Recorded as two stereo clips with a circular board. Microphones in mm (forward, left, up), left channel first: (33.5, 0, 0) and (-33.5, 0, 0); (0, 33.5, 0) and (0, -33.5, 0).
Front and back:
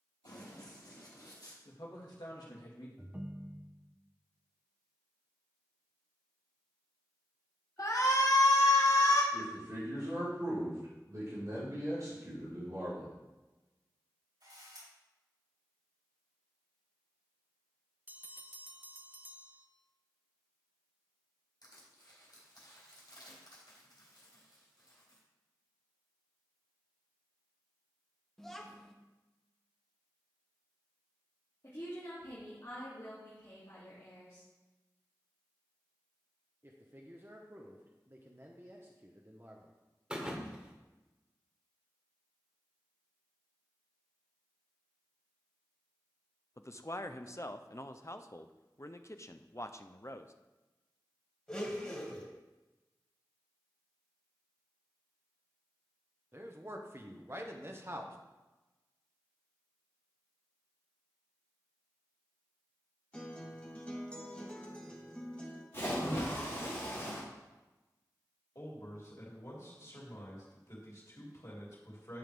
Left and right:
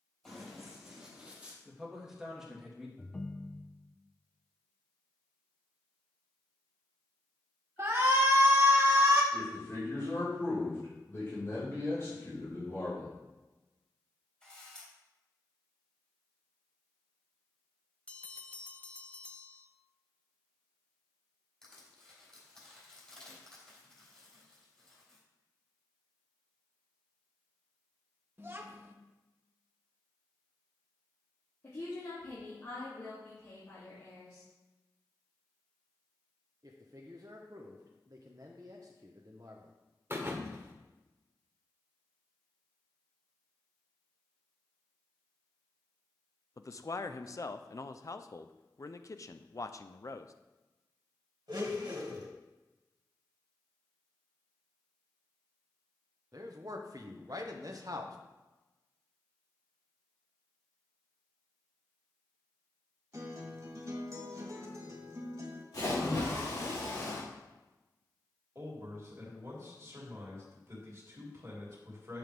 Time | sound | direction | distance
0.2 | running footsteps | 5° left | 3 m
1.6 | a man speaking | 5° right | 2.5 m
3.0 | a ringtone | 150° left | 0.5 m
7.8 | a shout | 35° right | 1.1 m
9.3 | a man speaking | 145° left | 5 m
14.4 | a camera shutter | 170° left | 3 m
18.1 | a bell | 145° left | 0.8 m
21.6 | crushing | 10° left | 3.5 m
28.4 | a child speaking | 75° right | 0.9 m
31.6 | a woman speaking | 45° left | 2.5 m
36.6 | a man speaking | 125° right | 1.0 m
40.1 | a thud | 110° right | 1.4 m
46.6 | a man speaking | 50° left | 0.5 m
51.5 | a blender | 75° right | 2.5 m
56.3 | a man speaking | 125° right | 1.1 m
63.1 | a guitar | 65° right | 2.0 m
65.7 | a splash | 55° left | 3 m
68.5 | a man speaking | 40° right | 3.5 m